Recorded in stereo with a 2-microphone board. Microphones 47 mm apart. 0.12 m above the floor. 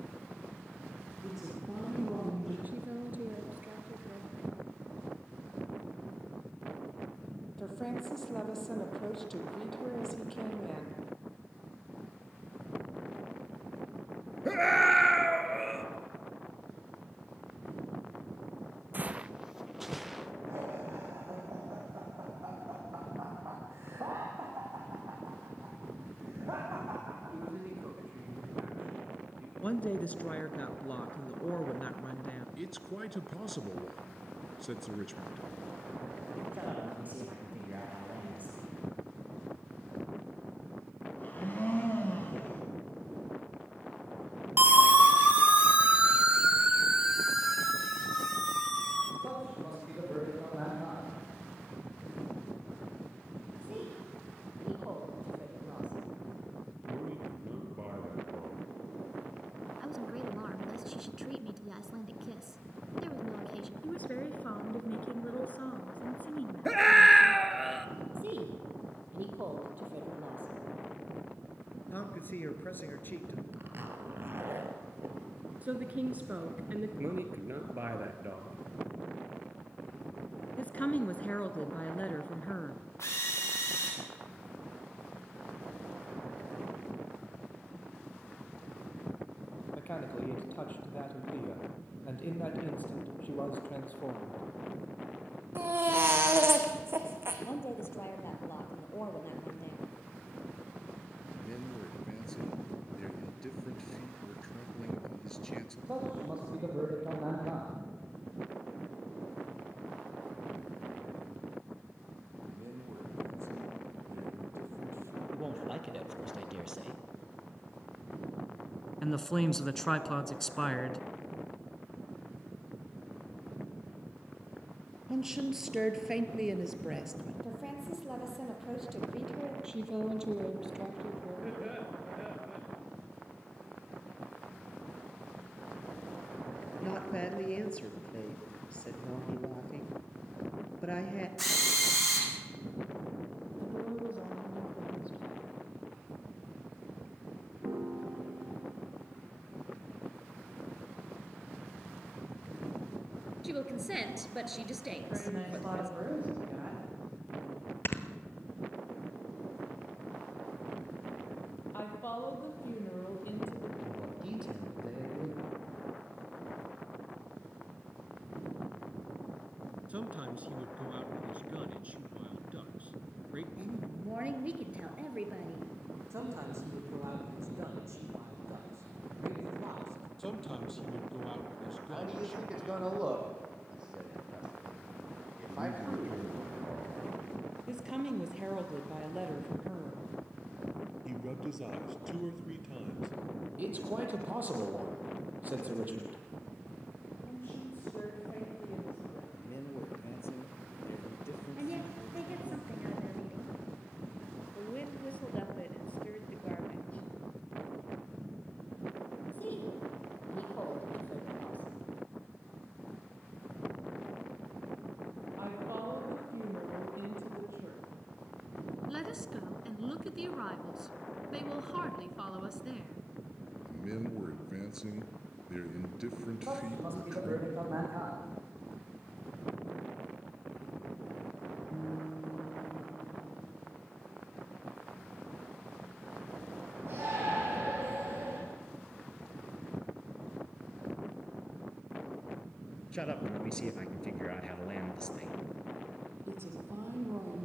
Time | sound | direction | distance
1.2 | a woman speaking | 10° right (ahead or behind) | 7.5 m
2.6 | a woman speaking | 40° right (ahead or behind) | 2.5 m
7.6 | a woman speaking | 10° left (ahead or behind) | 4 m
14.4 | a scream | centre (ahead or behind) | 2 m
18.9 | footsteps | 40° right (ahead or behind) | 0.6 m
20.5 | laughter | 70° right (ahead or behind) | 6 m
27.2 | a man speaking | 40° right (ahead or behind) | 9 m
29.6 | a woman speaking | 30° left (ahead or behind) | 1.3 m
32.6 | a man speaking | centre (ahead or behind) | 1.2 m
36.5 | a man speaking | 35° right (ahead or behind) | 6 m
41.2 | a blender | 40° left (ahead or behind) | 7 m
44.6 | a siren | 40° right (ahead or behind) | 3 m
49.2 | a man speaking | centre (ahead or behind) | 9 m
53.6 | a woman speaking | 30° right (ahead or behind) | 6.5 m
56.9 | a man speaking | 35° right (ahead or behind) | 3 m
59.8 | a woman speaking | 10° right (ahead or behind) | 1.2 m
63.8 | a woman speaking | 35° left (ahead or behind) | 1.9 m
66.7 | a scream | centre (ahead or behind) | 1.7 m
68.2 | a woman speaking | 40° right (ahead or behind) | 3.5 m
71.9 | a man speaking | 45° left (ahead or behind) | 2.5 m
73.5 | a zipper | 55° right (ahead or behind) | 2.5 m
75.6 | a woman speaking | 35° right (ahead or behind) | 1.5 m
77.0 | a man speaking | 55° right (ahead or behind) | 2.5 m
80.6 | a woman speaking | 35° left (ahead or behind) | 1.4 m
83.0 | a drill | 80° left | 7.5 m
89.7 | a man speaking | 40° left (ahead or behind) | 4 m
95.5 | a baby crying | 55° right (ahead or behind) | 3 m
97.5 | a woman speaking | 60° left (ahead or behind) | 3.5 m
101.3 | a man speaking | 10° left (ahead or behind) | 2.0 m
105.9 | a man speaking | 25° right (ahead or behind) | 4 m
112.4 | a man speaking | 70° right (ahead or behind) | 4.5 m
115.3 | a man speaking | 15° right (ahead or behind) | 3 m
119.0 | a man speaking | 10° left (ahead or behind) | 1.1 m
125.1 | a woman speaking | 10° right (ahead or behind) | 2.5 m
127.4 | a woman speaking | 10° right (ahead or behind) | 4.5 m
129.6 | a woman speaking | 15° right (ahead or behind) | 3.5 m
131.4 | laughter | 5° right (ahead or behind) | 1.8 m
136.8 | a woman speaking | 25° left (ahead or behind) | 3 m
141.4 | a drill | 5° left (ahead or behind) | 8 m
143.5 | a woman speaking | 30° right (ahead or behind) | 5 m
147.6 | a piano | 60° right (ahead or behind) | 3.5 m
153.4 | a woman speaking | 5° right (ahead or behind) | 2.5 m
155.1 | a woman speaking | 30° right (ahead or behind) | 8.5 m
157.8 | snoring | 50° left (ahead or behind) | 1.2 m
161.7 | a woman speaking | 50° left (ahead or behind) | 5 m
163.8 | a man speaking | 15° right (ahead or behind) | 5.5 m
169.9 | a man speaking | 30° right (ahead or behind) | 1.3 m
173.6 | a woman speaking | 30° right (ahead or behind) | 2.5 m
176.1 | a man speaking | 80° right | 6 m
180.2 | a man speaking | 10° left (ahead or behind) | 3 m
181.9 | a man speaking | 20° right (ahead or behind) | 5.5 m
185.5 | a man speaking | 35° right (ahead or behind) | 2 m
187.7 | a woman speaking | 15° right (ahead or behind) | 3 m
191.1 | a man speaking | 10° right (ahead or behind) | 3 m
193.6 | a man speaking | 35° right (ahead or behind) | 4.5 m
197.2 | a woman speaking | 55° left (ahead or behind) | 6.5 m
199.3 | a man speaking | 65° left (ahead or behind) | 2.5 m
201.6 | a woman speaking | 30° right (ahead or behind) | 2.5 m
204.6 | a woman speaking | 30° left (ahead or behind) | 2.5 m
209.3 | a woman speaking | 35° left (ahead or behind) | 6 m
215.4 | a woman speaking | 65° right (ahead or behind) | 4.5 m
218.9 | a woman speaking | 10° right (ahead or behind) | 1.5 m
223.7 | a man speaking | 15° right (ahead or behind) | 2 m
226.4 | a man speaking | 55° right (ahead or behind) | 8.5 m
231.7 | a guitar | 15° left (ahead or behind) | 6.5 m
236.9 | a shout | 60° right (ahead or behind) | 7 m
242.9 | a man speaking | 15° left (ahead or behind) | 2 m
246.3 | a woman speaking | 60° right (ahead or behind) | 5 m